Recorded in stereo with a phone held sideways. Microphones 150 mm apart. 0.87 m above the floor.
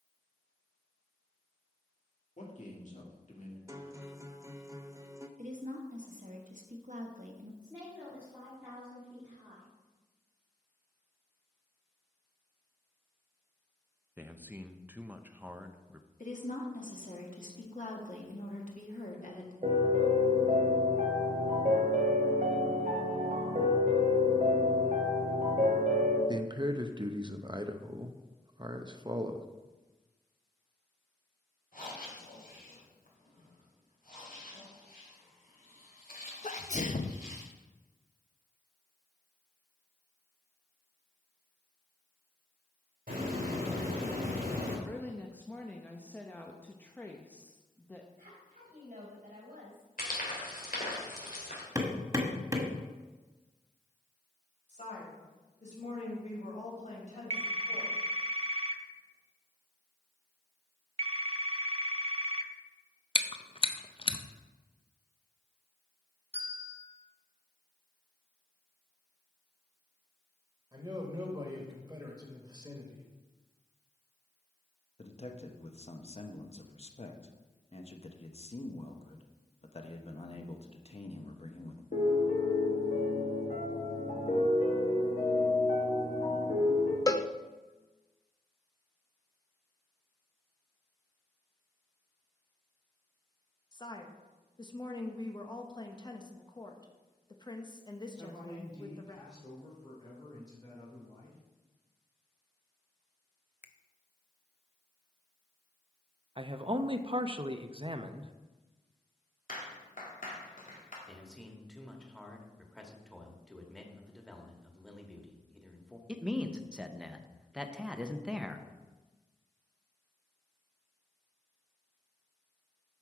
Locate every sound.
2.4 s a man speaking: 55° left (ahead or behind), 1.9 m
3.7 s a guitar: 20° right (ahead or behind), 0.6 m
5.4 s a woman speaking: 60° right (ahead or behind), 1.2 m
7.6 s a woman speaking: 10° right (ahead or behind), 2.5 m
14.2 s a man speaking: 10° right (ahead or behind), 0.5 m
16.2 s a woman speaking: 60° left (ahead or behind), 1.8 m
19.6 s a piano: 55° right (ahead or behind), 1.5 m
26.3 s a man speaking: 30° right (ahead or behind), 0.6 m
31.7 s breathing: 70° left (ahead or behind), 2.5 m
36.4 s a sneeze: 55° left (ahead or behind), 0.6 m
43.1 s a hiss: 65° right (ahead or behind), 3 m
44.9 s a woman speaking: 10° left (ahead or behind), 0.6 m
48.2 s a woman speaking: 60° right (ahead or behind), 4.5 m
50.0 s frying: 75° left (ahead or behind), 2.5 m
51.8 s hammering: 20° right (ahead or behind), 1.4 m
54.7 s a woman speaking: 50° left (ahead or behind), 3.5 m
57.3 s a phone ringing: 40° right (ahead or behind), 0.6 m
63.1 s chewing: 35° left (ahead or behind), 0.5 m
66.3 s a bell: 40° right (ahead or behind), 4 m
70.7 s a man speaking: 20° right (ahead or behind), 1.3 m
75.0 s a man speaking: 40° left (ahead or behind), 0.9 m
81.9 s a piano: 60° left (ahead or behind), 1.5 m
87.1 s a cowbell: 25° left (ahead or behind), 0.5 m
93.7 s a woman speaking: 30° left (ahead or behind), 0.8 m
98.2 s a man speaking: 25° left (ahead or behind), 3 m
103.6 s a finger snap: 10° right (ahead or behind), 0.6 m
106.4 s a man speaking: 35° right (ahead or behind), 0.5 m
109.5 s a clap: 65° left (ahead or behind), 2 m
111.1 s a man speaking: 5° left (ahead or behind), 1.4 m
116.1 s a man speaking: 5° right (ahead or behind), 0.6 m